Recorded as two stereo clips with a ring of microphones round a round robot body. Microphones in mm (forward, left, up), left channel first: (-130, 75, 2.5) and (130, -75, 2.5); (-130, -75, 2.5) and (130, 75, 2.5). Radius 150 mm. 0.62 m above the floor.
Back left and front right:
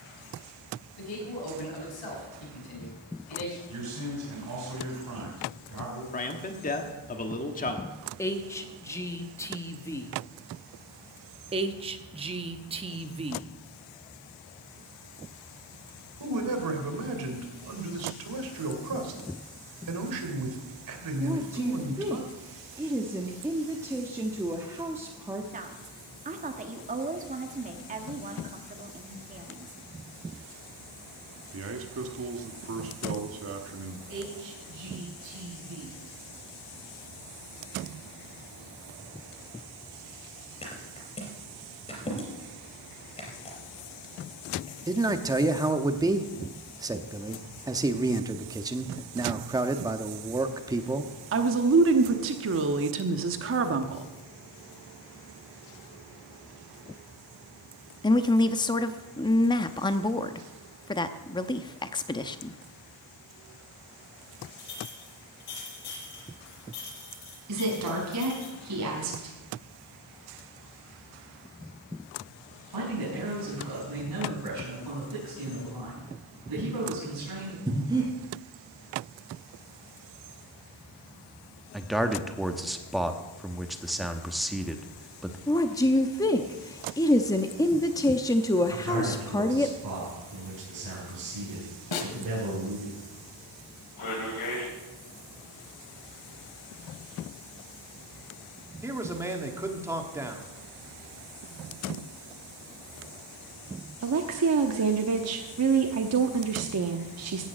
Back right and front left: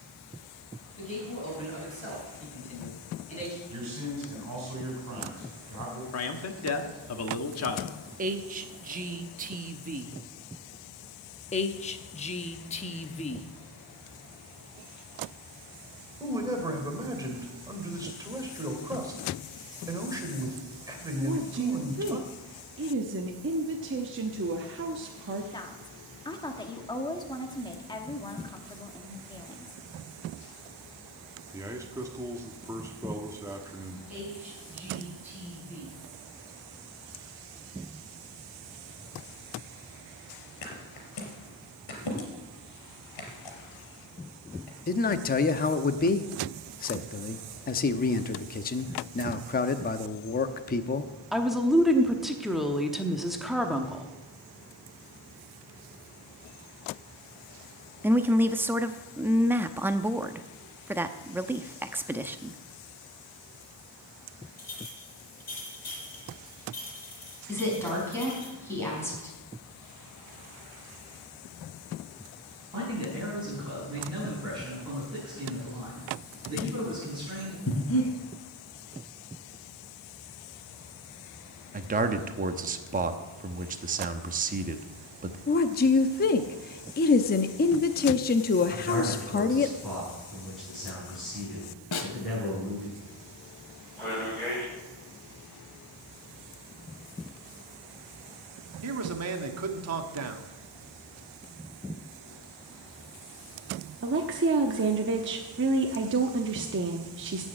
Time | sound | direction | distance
1.0 | a man speaking | 145° left | 6 m
3.7 | a man speaking | straight ahead | 3 m
6.1 | a man speaking | 155° right | 1.3 m
8.2 | a woman speaking | 75° left | 1.0 m
11.5 | a woman speaking | 90° right | 0.9 m
16.2 | a man speaking | 50° right | 2.5 m
21.2 | a woman speaking | 45° left | 1.0 m
25.5 | a woman speaking | 80° right | 1.4 m
31.5 | a man speaking | 45° right | 1.1 m
34.1 | a woman speaking | 55° right | 5 m
40.6 | a thud | 140° right | 4 m
44.9 | a man speaking | 105° right | 0.7 m
51.3 | a woman speaking | 60° right | 0.9 m
58.0 | a woman speaking | 100° left | 0.5 m
64.6 | a clink | 150° left | 8 m
67.5 | a woman speaking | 70° right | 4.5 m
72.7 | a man speaking | 45° right | 5.5 m
77.7 | breathing | 105° right | 2 m
81.7 | a man speaking | 60° left | 0.8 m
85.5 | a woman speaking | 140° right | 0.6 m
88.7 | a man speaking | 60° right | 6 m
91.9 | a snare drum | 170° left | 1.6 m
94.0 | a man speaking | 125° left | 4.5 m
98.8 | a man speaking | 50° left | 1.3 m
104.0 | a woman speaking | 10° right | 0.9 m